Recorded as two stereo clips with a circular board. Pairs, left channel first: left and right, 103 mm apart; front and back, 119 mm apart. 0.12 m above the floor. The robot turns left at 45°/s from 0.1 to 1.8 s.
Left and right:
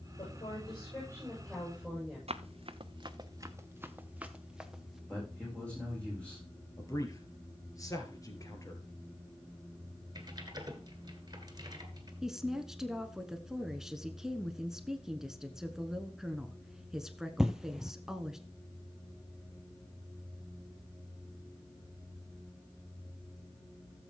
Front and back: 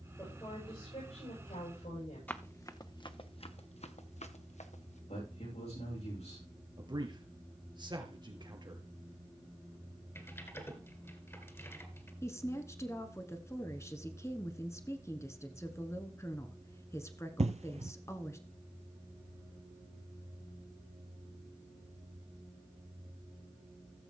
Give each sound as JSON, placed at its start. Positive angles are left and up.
{"t": 0.2, "sound": "a woman speaking", "azimuth_deg": 75, "distance_m": 8.5}
{"t": 2.3, "sound": "running footsteps", "azimuth_deg": -75, "distance_m": 0.8}
{"t": 5.1, "sound": "a man speaking", "azimuth_deg": 10, "distance_m": 8.0}
{"t": 6.8, "sound": "a man speaking", "azimuth_deg": 140, "distance_m": 2.0}
{"t": 10.2, "sound": "typing on a keyboard", "azimuth_deg": -60, "distance_m": 2.0}
{"t": 12.2, "sound": "a woman speaking", "azimuth_deg": -15, "distance_m": 1.1}
{"t": 17.4, "sound": "an explosion", "azimuth_deg": -175, "distance_m": 0.8}